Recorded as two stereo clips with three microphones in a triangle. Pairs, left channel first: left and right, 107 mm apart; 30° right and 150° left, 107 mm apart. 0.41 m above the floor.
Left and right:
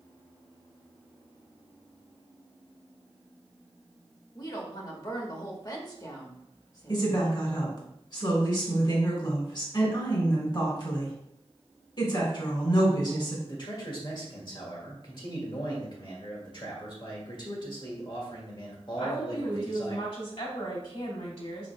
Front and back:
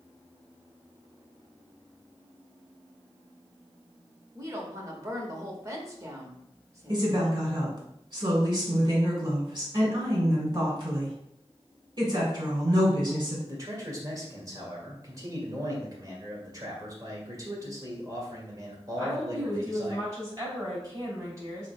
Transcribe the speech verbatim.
We don't want to burn the whole fence down. Isabel got up, slowly smoothing her gloves and eyeing them thoughtfully. It's, after all, no business of... The treacherous Mexicans, however, continued annoying the commander of the trappers by gratuitously offering the men all the liquor they desired. I will do as much as ever I can, my dears,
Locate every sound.
4.3 s a woman speaking: 110° left, 1.0 m
6.9 s a woman speaking: 120° left, 1.9 m
13.5 s a man speaking: 105° left, 1.6 m
19.0 s a woman speaking: 95° left, 2.5 m